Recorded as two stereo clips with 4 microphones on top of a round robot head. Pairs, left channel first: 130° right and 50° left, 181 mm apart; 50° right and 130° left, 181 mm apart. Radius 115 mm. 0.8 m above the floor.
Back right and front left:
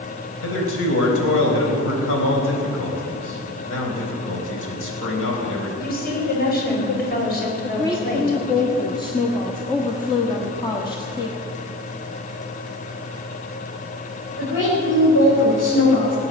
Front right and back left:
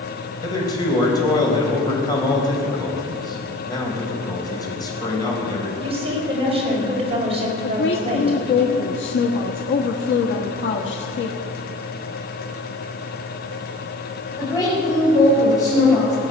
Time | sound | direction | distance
0.4 | a man speaking | 120° right | 4 m
5.8 | a woman speaking | 170° right | 4.5 m
7.6 | a woman speaking | 65° right | 1.3 m
14.4 | a woman speaking | 120° right | 4.5 m